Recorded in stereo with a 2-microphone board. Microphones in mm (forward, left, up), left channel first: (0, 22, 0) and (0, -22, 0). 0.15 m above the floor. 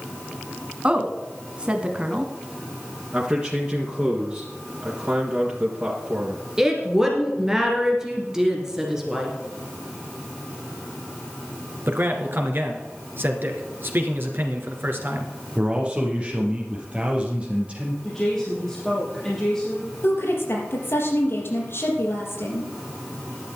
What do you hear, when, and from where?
0.8 s a woman speaking: 25° right (ahead or behind), 1.1 m
3.1 s a man speaking: 30° right (ahead or behind), 1.8 m
6.6 s a woman speaking: 10° right (ahead or behind), 2.5 m
11.9 s a man speaking: 55° right (ahead or behind), 2.5 m
15.6 s a man speaking: 25° right (ahead or behind), 3.5 m
18.0 s a woman speaking: 10° left (ahead or behind), 4.5 m
20.0 s a woman speaking: 60° left (ahead or behind), 4.5 m